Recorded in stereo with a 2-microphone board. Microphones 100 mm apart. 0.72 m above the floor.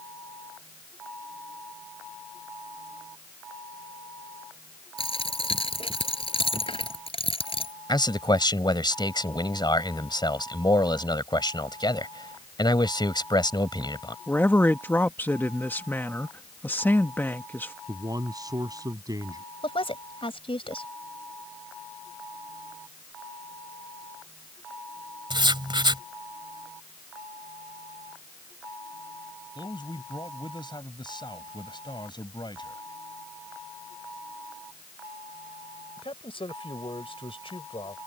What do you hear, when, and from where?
5.0 s a dropped coin: 75° left (ahead or behind)
7.9 s a man speaking: 50° left (ahead or behind)
14.3 s a man speaking: 20° left (ahead or behind)
17.9 s a man speaking: 40° right (ahead or behind)
19.6 s a woman speaking: 70° left (ahead or behind)
25.3 s writing: 55° right (ahead or behind)
29.6 s a man speaking: 55° left (ahead or behind)
36.0 s a man speaking: 70° left (ahead or behind)